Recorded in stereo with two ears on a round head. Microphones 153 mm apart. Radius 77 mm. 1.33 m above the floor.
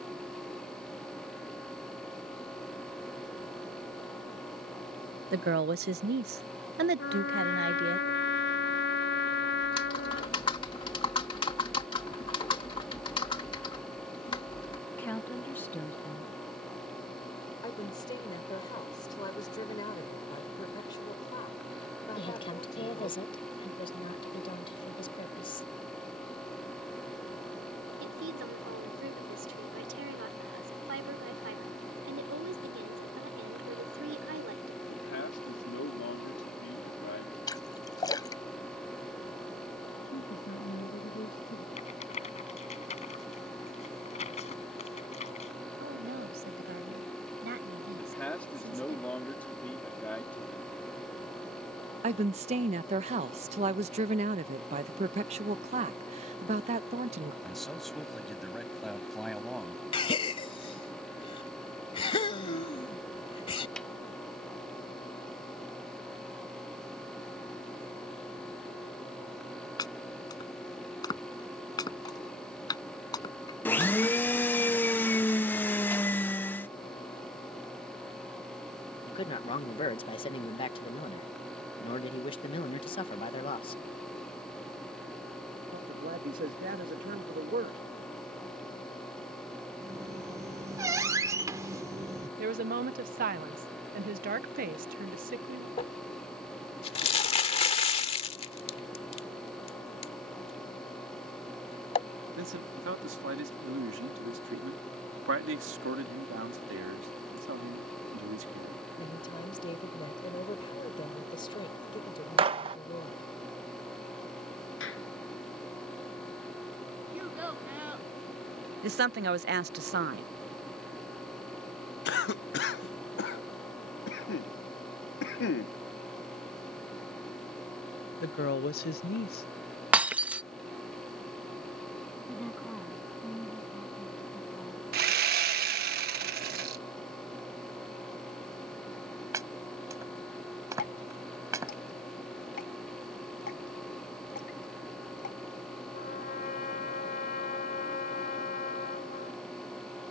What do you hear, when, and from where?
5.3 s a woman speaking: 60° right (ahead or behind)
7.0 s a trumpet: 70° left (ahead or behind)
9.6 s typing on a keyboard: 30° left (ahead or behind)
14.9 s a woman speaking: 10° left (ahead or behind)
17.6 s a woman speaking: 25° left (ahead or behind)
22.2 s a woman speaking: 30° left (ahead or behind)
28.0 s a woman speaking: 75° right (ahead or behind)
34.9 s a man speaking: 80° left
37.5 s a splash: 25° left (ahead or behind)
40.0 s a woman speaking: 45° left (ahead or behind)
41.8 s a rattle: 40° left (ahead or behind)
45.8 s a woman speaking: 60° right (ahead or behind)
48.0 s a man speaking: 10° left (ahead or behind)
52.0 s a woman speaking: 35° right (ahead or behind)
57.4 s a man speaking: centre (ahead or behind)
59.9 s a gasp: 35° left (ahead or behind)
63.8 s a snare drum: 5° left (ahead or behind)
69.8 s chopping: 25° left (ahead or behind)
73.7 s a blender: 10° left (ahead or behind)
79.1 s a man speaking: 30° left (ahead or behind)
85.7 s a man speaking: 50° right (ahead or behind)
89.8 s a squeak: 20° right (ahead or behind)
92.4 s a woman speaking: 55° right (ahead or behind)
95.8 s crumpling: 35° left (ahead or behind)
102.4 s a man speaking: 90° right
109.0 s a woman speaking: 30° left (ahead or behind)
112.4 s a gunshot: 30° right (ahead or behind)
114.8 s a gunshot: 90° left
117.1 s a child speaking: 10° right (ahead or behind)
118.8 s a woman speaking: 65° right (ahead or behind)
122.0 s a cough: 70° left (ahead or behind)
128.2 s a woman speaking: 60° left (ahead or behind)
129.9 s breaking glass: 10° right (ahead or behind)
132.2 s a woman speaking: 5° left (ahead or behind)
134.9 s sawing: 55° right (ahead or behind)
139.3 s chopping: 20° right (ahead or behind)
140.8 s dripping: 55° left (ahead or behind)
145.9 s a trumpet: 45° left (ahead or behind)